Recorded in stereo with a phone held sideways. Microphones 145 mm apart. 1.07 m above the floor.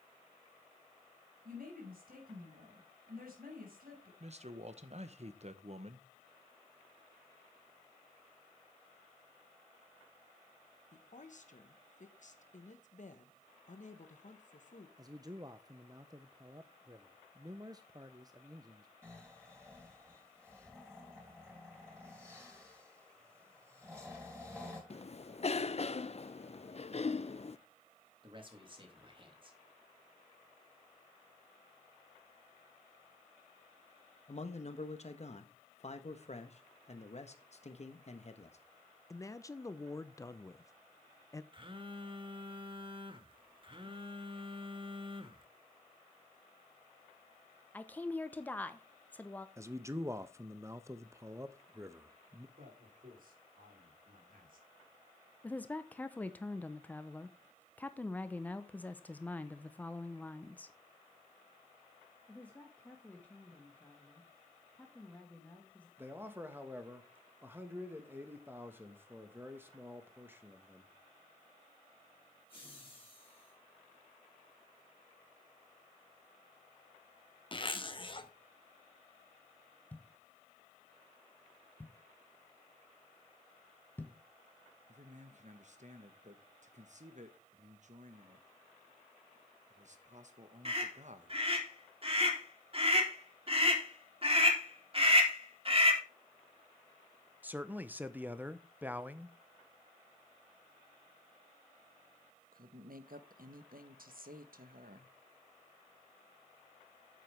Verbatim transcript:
You may be mistaken, you know, and there's many a slip. Mister Walton, I hate that woman. The oyster fixed in its bed, unable to hunt for food. As we drew off from the mouth of the Puyallup River, numerous parties of Indians the rest will be safe in my hands. Among the number which I got, five were fresh, and the rest stinking and headless. Imagine the war done with, and I came here to die, said Walton. As we drew off from the mouth of the Puyallup River. With his back carefully turned on the traveler, Captain Wragge now possessed his mind of the following lines. With his back carefully turned on the traveler, Captain Wragge now possessed... They offer, however, one hundred eighty thousand for a very small portion of them. Every man can understand it, but to conceive it and enjoin it, it is possible only for God. Certainly, said the other, bowing. Couldn't make up anything to say to her.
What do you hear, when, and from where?
1.4 s a woman speaking: 80° right, 5 m
4.2 s a man speaking: 50° right (ahead or behind), 0.8 m
10.9 s a woman speaking: 60° left (ahead or behind), 1.1 m
15.0 s a man speaking: 25° right (ahead or behind), 0.5 m
19.0 s snoring: 15° right (ahead or behind), 4.5 m
24.9 s a cough: 45° left (ahead or behind), 0.5 m
28.2 s a man speaking: 35° right (ahead or behind), 2 m
34.3 s a man speaking: 50° left (ahead or behind), 1.2 m
39.1 s a man speaking: 20° left (ahead or behind), 0.5 m
41.5 s a phone buzzing: 35° right (ahead or behind), 1.0 m
47.7 s a woman speaking: 10° left (ahead or behind), 0.9 m
49.6 s a man speaking: 20° right (ahead or behind), 0.6 m
52.6 s a man speaking: 70° right (ahead or behind), 3.5 m
55.4 s a woman speaking: 10° left (ahead or behind), 0.7 m
62.3 s a woman speaking: 10° left (ahead or behind), 1.6 m
66.0 s a man speaking: 15° right (ahead or behind), 1.4 m
72.5 s laughter: 15° left (ahead or behind), 2 m
77.5 s a zipper: 35° left (ahead or behind), 0.8 m
79.9 s a thud: 10° left (ahead or behind), 1.0 m
84.9 s a man speaking: 55° right (ahead or behind), 1.3 m
90.7 s a scream: 40° right (ahead or behind), 3 m
97.4 s a man speaking: 10° right (ahead or behind), 0.6 m
102.5 s a woman speaking: 75° right (ahead or behind), 0.9 m